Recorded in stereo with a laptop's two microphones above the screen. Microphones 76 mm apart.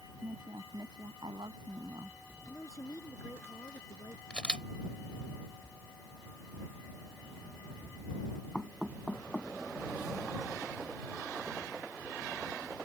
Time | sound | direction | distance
0.2 | a woman speaking | 70° right (ahead or behind) | ?
2.5 | a man speaking | 45° left (ahead or behind) | ?
4.3 | a camera shutter | 15° left (ahead or behind) | ?
8.5 | knocking | 10° left (ahead or behind) | ?